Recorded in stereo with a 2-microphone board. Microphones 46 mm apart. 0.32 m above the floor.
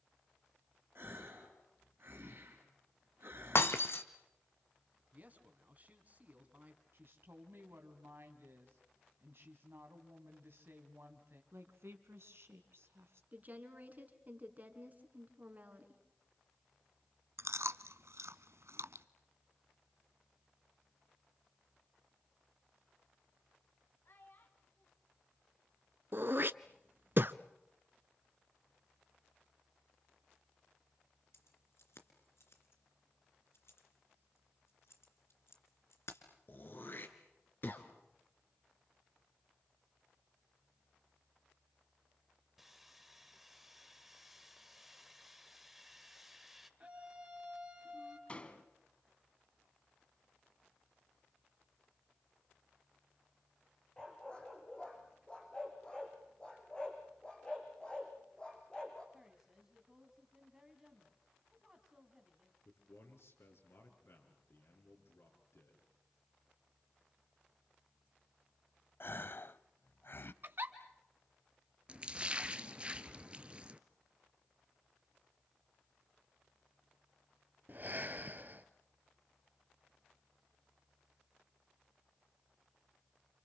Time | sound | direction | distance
0.9 | a gasp | 55° right (ahead or behind) | 5 m
3.5 | breaking glass | 65° left (ahead or behind) | 1.4 m
5.1 | a man speaking | 35° right (ahead or behind) | 3 m
6.9 | a woman speaking | 60° right (ahead or behind) | 3 m
11.5 | a woman speaking | 65° right (ahead or behind) | 3 m
13.3 | a woman speaking | 40° right (ahead or behind) | 3 m
17.4 | chewing | 80° right | 0.8 m
24.1 | a child speaking | 60° left (ahead or behind) | 2.0 m
26.1 | throat clearing | 55° right (ahead or behind) | 0.6 m
31.3 | keys jangling | 70° left (ahead or behind) | 3 m
36.5 | throat clearing | 50° left (ahead or behind) | 2.5 m
42.6 | sawing | 5° right (ahead or behind) | 1.6 m
46.8 | a scream | 40° right (ahead or behind) | 3.5 m
48.3 | a door slam | 25° left (ahead or behind) | 2.0 m
54.0 | a dog barking | 20° left (ahead or behind) | 7 m
59.1 | a woman speaking | 10° right (ahead or behind) | 2.5 m
62.6 | a man speaking | 75° left (ahead or behind) | 5.5 m
69.0 | a gasp | 55° left (ahead or behind) | 0.7 m
70.4 | a giggle | 55° right (ahead or behind) | 2.0 m
71.9 | a splash | 25° right (ahead or behind) | 1.1 m
77.7 | breathing | 45° right (ahead or behind) | 1.6 m